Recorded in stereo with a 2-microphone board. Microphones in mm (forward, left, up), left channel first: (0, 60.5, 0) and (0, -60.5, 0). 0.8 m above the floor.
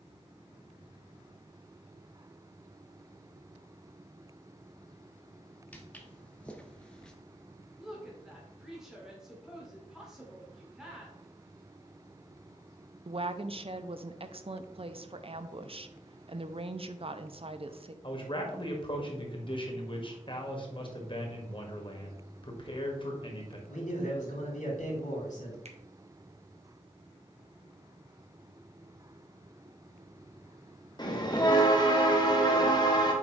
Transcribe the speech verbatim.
Look at that creature and suppose it possible if you can. The wagon shed was an excellent place for ambush, and the ranger got inside it safely. I was rapidly approaching the condition in which Alice must have been in Wonderland, prepared for anything. We knew there was going to be a big war, said.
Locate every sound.
5.7 s footsteps: 10° left (ahead or behind), 1.1 m; by 7.1 s 5° left (ahead or behind), 0.7 m
7.8 s a woman speaking: 5° right (ahead or behind), 2.5 m
13.1 s a woman speaking: 45° right (ahead or behind), 0.5 m
18.0 s a man speaking: 40° left (ahead or behind), 1.5 m
23.7 s a man speaking: 70° left (ahead or behind), 3 m
25.6 s a finger snap: 55° right (ahead or behind), 0.8 m
31.0 s a bell: 35° left (ahead or behind), 1.1 m